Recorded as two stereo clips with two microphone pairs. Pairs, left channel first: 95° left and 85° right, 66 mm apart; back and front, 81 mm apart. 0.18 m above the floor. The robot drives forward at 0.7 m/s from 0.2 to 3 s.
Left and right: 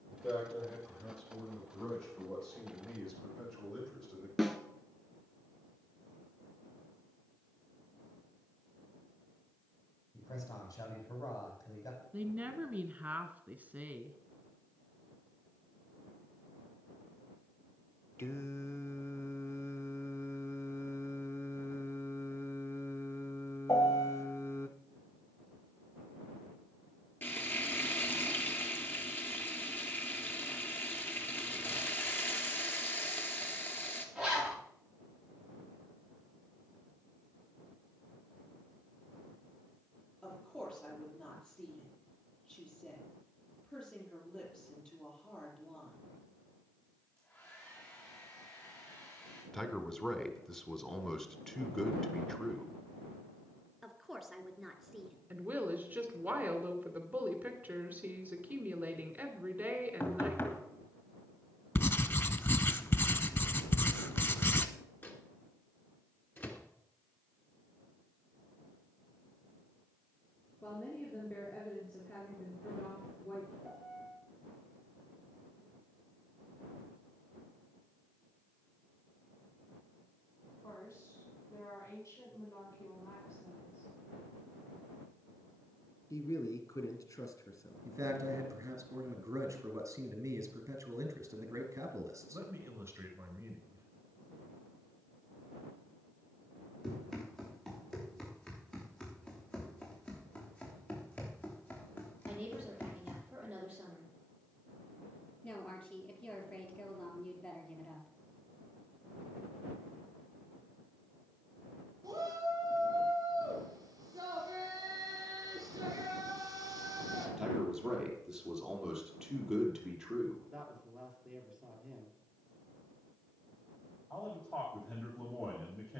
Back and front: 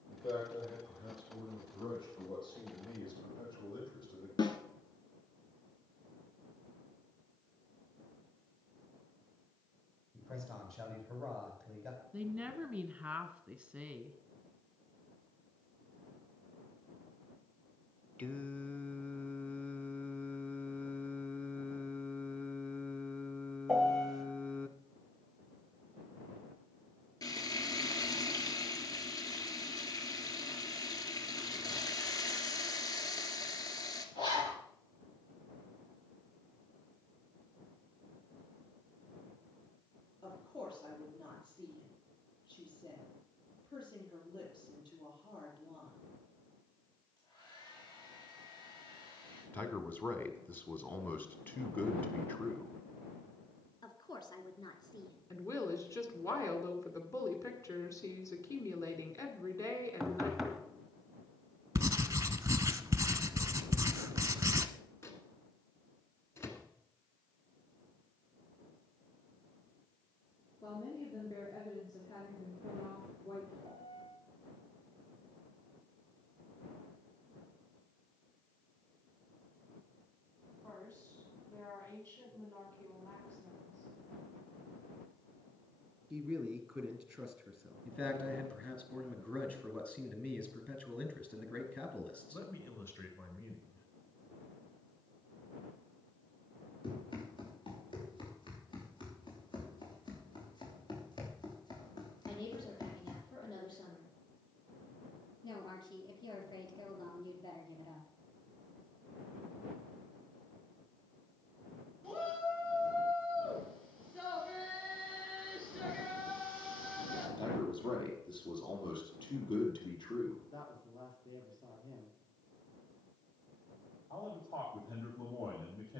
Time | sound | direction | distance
0.1 | a man speaking | 170° left | 7.5 m
4.4 | a snare drum | straight behind | 1.3 m
10.1 | a man speaking | 100° left | 6 m
12.1 | a woman speaking | 55° right | 1.1 m
18.2 | singing | 115° left | 0.7 m
23.7 | a piano | 95° left | 1.9 m
27.2 | frying | 145° left | 1.5 m
34.1 | a zipper | straight behind | 9 m
40.2 | a woman speaking | 165° left | 6 m
47.2 | a hair dryer | 150° left | 4.5 m
49.5 | a man speaking | 155° left | 1.1 m
53.8 | a woman speaking | straight behind | 2 m
55.3 | a woman speaking | 145° right | 1.9 m
60.0 | knocking | 95° left | 1.8 m
61.8 | writing | 50° left | 0.7 m
65.0 | a microwave | 135° left | 1.4 m
70.6 | a woman speaking | 150° left | 3 m
73.6 | a piano | straight behind | 2 m
80.6 | a woman speaking | 115° left | 7 m
86.1 | a man speaking | 85° left | 2.5 m
87.8 | a man speaking | 105° right | 2.5 m
92.3 | a man speaking | 125° right | 3 m
96.8 | running footsteps | 175° left | 6.5 m
102.2 | a woman speaking | 165° right | 5.5 m
105.4 | a woman speaking | 160° left | 4 m
112.0 | a shout | 105° right | 3.5 m
117.4 | a man speaking | 170° right | 4 m
120.5 | a woman speaking | 170° right | 3.5 m
124.1 | a man speaking | 165° left | 9.5 m